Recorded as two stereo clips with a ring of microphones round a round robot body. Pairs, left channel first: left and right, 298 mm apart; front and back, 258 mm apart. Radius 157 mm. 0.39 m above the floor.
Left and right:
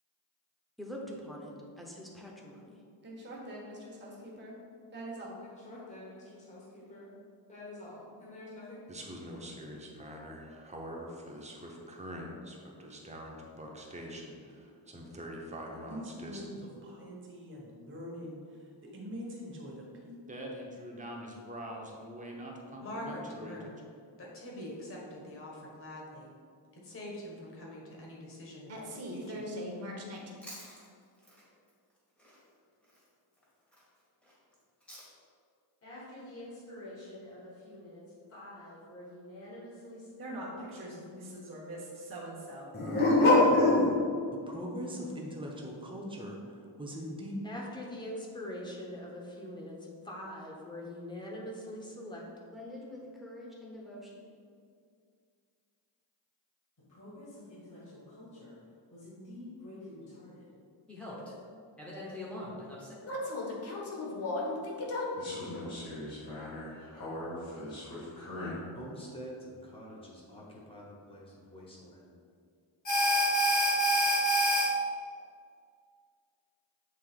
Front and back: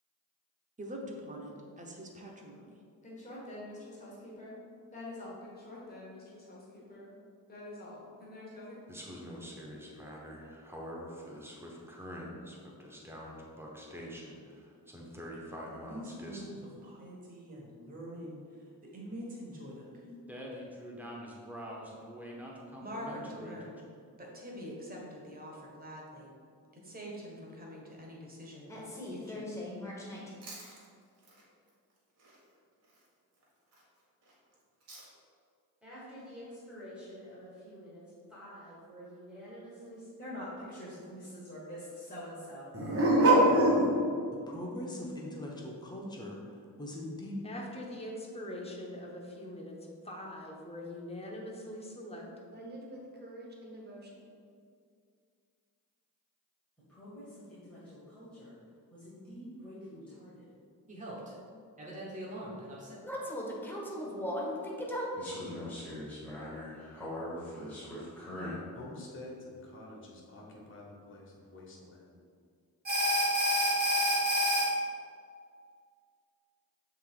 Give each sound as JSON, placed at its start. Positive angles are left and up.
{"t": 0.8, "sound": "a woman speaking", "azimuth_deg": 180, "distance_m": 0.8}
{"t": 3.0, "sound": "a woman speaking", "azimuth_deg": -50, "distance_m": 1.5}
{"t": 5.4, "sound": "a woman speaking", "azimuth_deg": 35, "distance_m": 1.3}
{"t": 8.9, "sound": "a man speaking", "azimuth_deg": -115, "distance_m": 0.9}
{"t": 15.7, "sound": "a woman speaking", "azimuth_deg": -130, "distance_m": 1.3}
{"t": 20.3, "sound": "a man speaking", "azimuth_deg": -105, "distance_m": 0.9}
{"t": 22.8, "sound": "a woman speaking", "azimuth_deg": 130, "distance_m": 1.6}
{"t": 28.7, "sound": "a woman speaking", "azimuth_deg": -75, "distance_m": 1.1}
{"t": 30.4, "sound": "chewing", "azimuth_deg": 175, "distance_m": 1.7}
{"t": 35.8, "sound": "a woman speaking", "azimuth_deg": 95, "distance_m": 1.9}
{"t": 40.2, "sound": "a woman speaking", "azimuth_deg": -50, "distance_m": 1.3}
{"t": 42.7, "sound": "a dog barking", "azimuth_deg": 145, "distance_m": 1.5}
{"t": 44.3, "sound": "a woman speaking", "azimuth_deg": -45, "distance_m": 0.9}
{"t": 47.4, "sound": "a woman speaking", "azimuth_deg": 35, "distance_m": 1.0}
{"t": 52.5, "sound": "a woman speaking", "azimuth_deg": 180, "distance_m": 1.1}
{"t": 56.8, "sound": "a woman speaking", "azimuth_deg": 85, "distance_m": 2.5}
{"t": 60.9, "sound": "a man speaking", "azimuth_deg": 170, "distance_m": 1.2}
{"t": 63.0, "sound": "a woman speaking", "azimuth_deg": 80, "distance_m": 1.4}
{"t": 65.2, "sound": "a man speaking", "azimuth_deg": 85, "distance_m": 1.8}
{"t": 68.8, "sound": "a man speaking", "azimuth_deg": 20, "distance_m": 1.5}
{"t": 72.8, "sound": "an alarm", "azimuth_deg": 140, "distance_m": 1.8}